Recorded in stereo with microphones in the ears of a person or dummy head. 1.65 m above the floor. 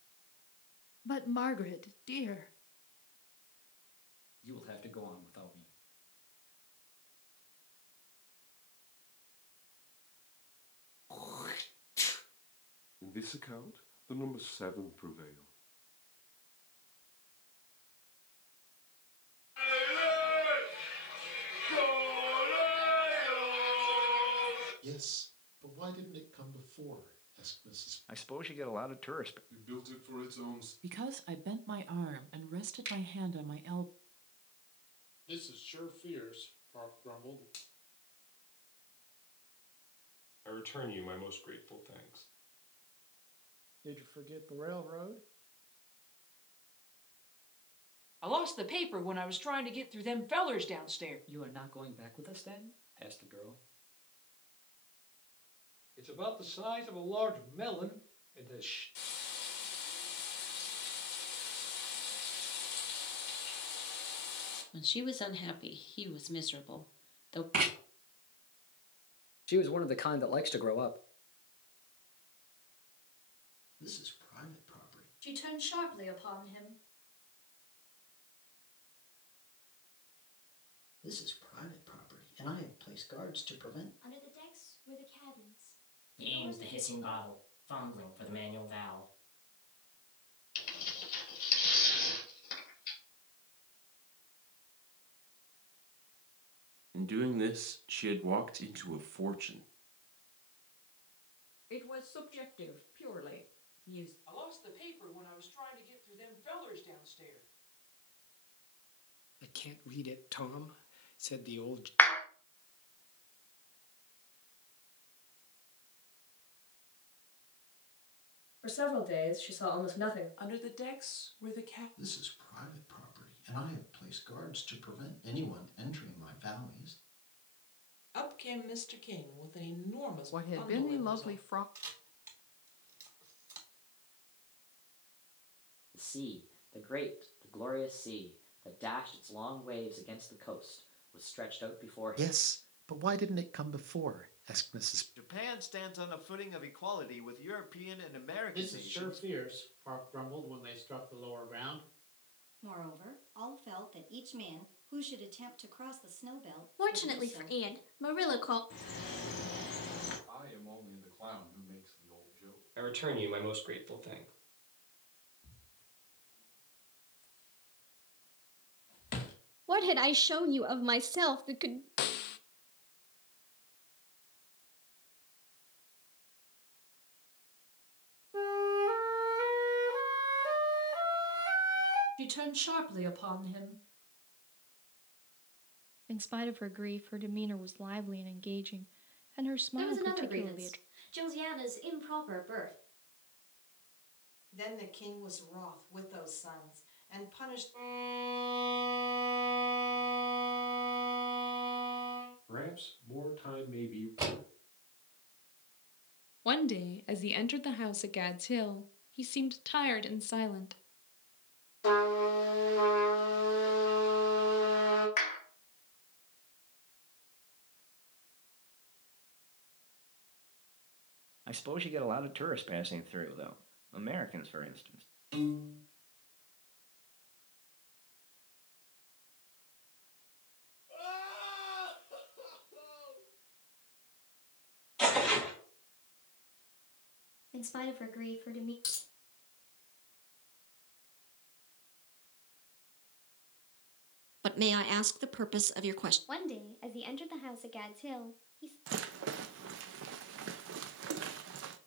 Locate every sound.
1.1 s a woman speaking: 50° left (ahead or behind), 0.6 m
4.4 s a man speaking: 60° left (ahead or behind), 1.7 m
11.1 s throat clearing: 15° left (ahead or behind), 0.7 m
13.0 s a man speaking: 10° left (ahead or behind), 0.9 m
19.6 s singing: 80° left, 5.5 m
24.8 s a man speaking: 75° right (ahead or behind), 2.5 m
28.1 s a man speaking: 5° left (ahead or behind), 0.6 m
29.5 s a man speaking: 80° right, 3 m
30.8 s a woman speaking: 50° right (ahead or behind), 0.7 m
32.9 s a finger snap: 80° right, 4 m
35.3 s a man speaking: 35° left (ahead or behind), 3.5 m
37.5 s a finger snap: 80° left, 3 m
40.5 s a man speaking: 15° left (ahead or behind), 4 m
43.8 s a man speaking: 25° right (ahead or behind), 0.6 m
48.2 s a woman speaking: 5° right (ahead or behind), 1.7 m
51.3 s a man speaking: 10° right (ahead or behind), 1.4 m
56.0 s a man speaking: 5° right (ahead or behind), 2.5 m
59.0 s frying: 70° left (ahead or behind), 5 m
64.7 s a woman speaking: 30° left (ahead or behind), 1.2 m
67.5 s writing: 45° right (ahead or behind), 4 m
69.5 s a man speaking: 50° left (ahead or behind), 0.7 m
73.8 s a man speaking: 55° left (ahead or behind), 4.5 m
75.2 s a woman speaking: 60° left (ahead or behind), 5 m
81.0 s a man speaking: 30° left (ahead or behind), 5 m
84.0 s a woman speaking: 70° left (ahead or behind), 4.5 m
86.2 s a man speaking: 70° left (ahead or behind), 4.5 m
90.5 s tearing paper: 55° left (ahead or behind), 3.5 m
96.9 s a man speaking: 55° right (ahead or behind), 1.0 m
101.7 s a woman speaking: 60° left (ahead or behind), 1.3 m
104.3 s a woman speaking: 30° left (ahead or behind), 5.5 m
109.4 s a man speaking: 85° left, 1.0 m
112.0 s a clap: 10° left (ahead or behind), 1.1 m
118.6 s a woman speaking: 70° left (ahead or behind), 4.5 m
120.4 s a woman speaking: 60° left (ahead or behind), 2.0 m
122.0 s a man speaking: 75° left (ahead or behind), 5.5 m
128.1 s a woman speaking: 55° left (ahead or behind), 2.5 m
130.3 s a woman speaking: 65° left (ahead or behind), 0.5 m
131.8 s a camera shutter: 15° right (ahead or behind), 2.5 m
135.9 s a man speaking: 10° left (ahead or behind), 1.1 m
142.2 s a man speaking: 55° right (ahead or behind), 0.7 m
145.2 s a man speaking: 75° left (ahead or behind), 1.1 m
148.5 s a man speaking: 15° right (ahead or behind), 4 m
152.6 s a woman speaking: 40° right (ahead or behind), 2 m
156.8 s a woman speaking: 65° left (ahead or behind), 1.0 m
158.7 s a bird: 50° left (ahead or behind), 1.7 m
160.3 s a man speaking: 25° right (ahead or behind), 4.5 m
162.8 s a man speaking: 55° right (ahead or behind), 2.5 m
165.4 s a thud: 50° left (ahead or behind), 1.9 m
169.7 s a woman speaking: 25° right (ahead or behind), 0.5 m
172.0 s a snare drum: 55° left (ahead or behind), 0.5 m
178.3 s a flute: 20° right (ahead or behind), 0.9 m
182.2 s a woman speaking: 85° right, 1.7 m
186.1 s a woman speaking: 10° right (ahead or behind), 0.5 m
189.8 s a woman speaking: 70° right (ahead or behind), 2 m
194.5 s a woman speaking: 40° left (ahead or behind), 5.5 m
197.7 s a violin: 30° right (ahead or behind), 3 m
202.5 s a man speaking: 40° left (ahead or behind), 3 m
204.2 s a door slam: 20° right (ahead or behind), 4.5 m
206.4 s a woman speaking: 55° left (ahead or behind), 0.8 m
211.8 s a trumpet: 70° left (ahead or behind), 3.5 m
215.2 s a clap: 45° left (ahead or behind), 2.5 m
221.5 s a man speaking: 30° right (ahead or behind), 0.7 m
225.3 s a piano: 65° right (ahead or behind), 2.5 m
230.9 s crying: 40° left (ahead or behind), 2 m
235.0 s tearing paper: centre (ahead or behind), 2.5 m
237.5 s a woman speaking: 55° left (ahead or behind), 1.6 m
238.8 s a dropped coin: 25° left (ahead or behind), 2.5 m
244.4 s a woman speaking: 60° right (ahead or behind), 0.5 m
246.3 s a woman speaking: centre (ahead or behind), 1.1 m
248.9 s a rattle: 65° right (ahead or behind), 0.8 m